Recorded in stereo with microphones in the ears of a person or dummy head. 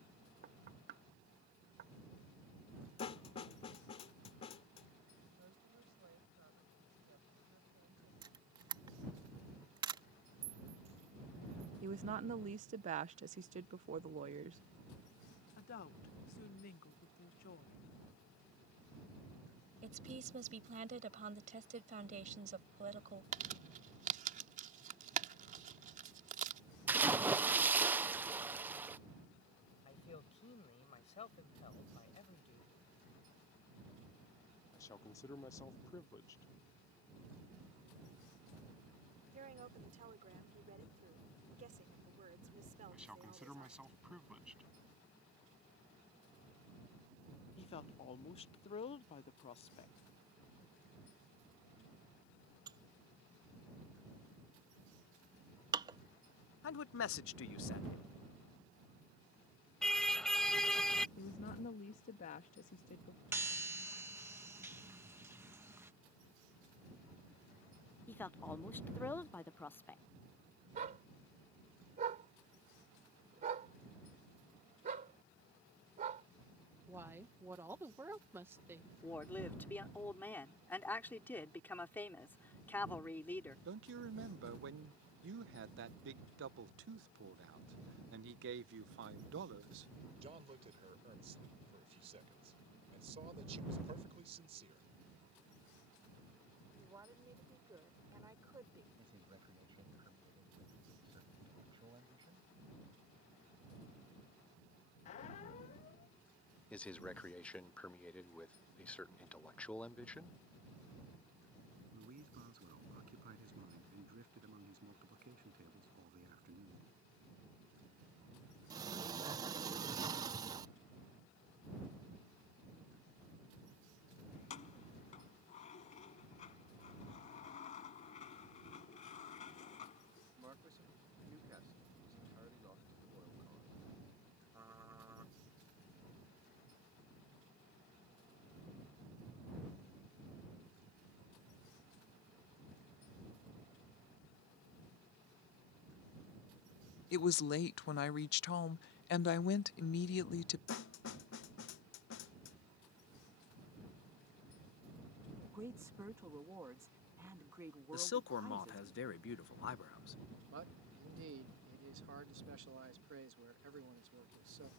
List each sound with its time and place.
0.4 s knocking: 45° right (ahead or behind)
3.0 s a snare drum: 35° left (ahead or behind)
5.3 s a woman speaking: 85° right
8.2 s a camera shutter: 20° right (ahead or behind)
10.4 s a rattle: 30° right (ahead or behind)
11.8 s a woman speaking: 40° right (ahead or behind)
15.6 s a woman speaking: 60° left (ahead or behind)
19.8 s a woman speaking: 50° right (ahead or behind)
23.3 s crumpling: 50° right (ahead or behind)
26.9 s a splash: 15° right (ahead or behind)
29.9 s a man speaking: 40° left (ahead or behind)
34.7 s a man speaking: 20° left (ahead or behind)
39.3 s a woman speaking: 40° right (ahead or behind)
42.9 s a man speaking: centre (ahead or behind)
47.6 s a woman speaking: 35° left (ahead or behind)
52.7 s dishes clattering: 30° right (ahead or behind)
56.6 s a man speaking: 85° left
59.8 s a car horn: 5° left (ahead or behind)
61.2 s a woman speaking: 50° left (ahead or behind)
63.3 s a chime: 10° right (ahead or behind)
68.1 s a woman speaking: 15° left (ahead or behind)
70.8 s a dog barking: 45° right (ahead or behind)
76.9 s a woman speaking: 15° right (ahead or behind)
79.0 s a woman speaking: 15° left (ahead or behind)
83.7 s a man speaking: 75° right (ahead or behind)
90.2 s a man speaking: 40° right (ahead or behind)
96.8 s a woman speaking: 15° right (ahead or behind)
99.0 s a man speaking: 25° right (ahead or behind)
105.0 s a squeak: 45° left (ahead or behind)
106.7 s a man speaking: 5° left (ahead or behind)
111.9 s a man speaking: 50° right (ahead or behind)
118.7 s a sliding door: 25° right (ahead or behind)
124.3 s keys jangling: 45° left (ahead or behind)
130.4 s a man speaking: 15° right (ahead or behind)
134.5 s typing on a keyboard: 10° right (ahead or behind)
147.1 s a woman speaking: 65° left (ahead or behind)
150.7 s a snare drum: 80° left
155.5 s a woman speaking: 10° right (ahead or behind)
157.9 s a man speaking: 70° left (ahead or behind)
160.5 s a man speaking: 85° right